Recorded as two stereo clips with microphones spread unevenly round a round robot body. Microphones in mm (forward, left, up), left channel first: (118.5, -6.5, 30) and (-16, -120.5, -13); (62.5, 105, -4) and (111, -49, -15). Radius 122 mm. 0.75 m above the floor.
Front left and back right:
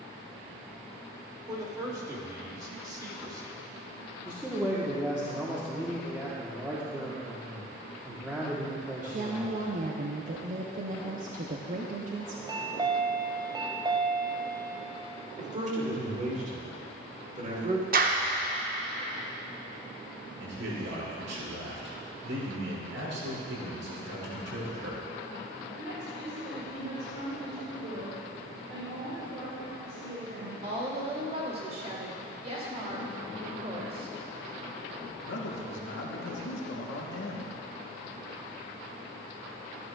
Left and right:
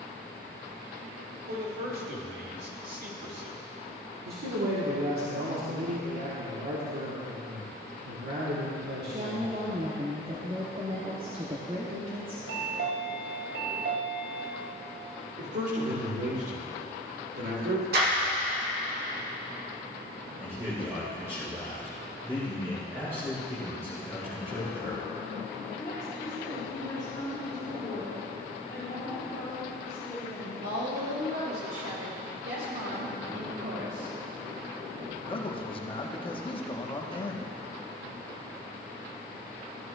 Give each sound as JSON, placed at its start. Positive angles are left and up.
{"t": 1.5, "sound": "a man speaking", "azimuth_deg": -70, "distance_m": 3.0}
{"t": 4.2, "sound": "a man speaking", "azimuth_deg": -60, "distance_m": 1.5}
{"t": 9.1, "sound": "a woman speaking", "azimuth_deg": -135, "distance_m": 0.8}
{"t": 12.5, "sound": "a chime", "azimuth_deg": -70, "distance_m": 1.0}
{"t": 15.4, "sound": "a man speaking", "azimuth_deg": -100, "distance_m": 3.0}
{"t": 17.9, "sound": "a clap", "azimuth_deg": -115, "distance_m": 1.6}
{"t": 20.4, "sound": "a man speaking", "azimuth_deg": -150, "distance_m": 3.5}
{"t": 25.8, "sound": "a woman speaking", "azimuth_deg": -175, "distance_m": 3.5}
{"t": 30.6, "sound": "a woman speaking", "azimuth_deg": -90, "distance_m": 3.5}
{"t": 35.2, "sound": "a man speaking", "azimuth_deg": 50, "distance_m": 1.3}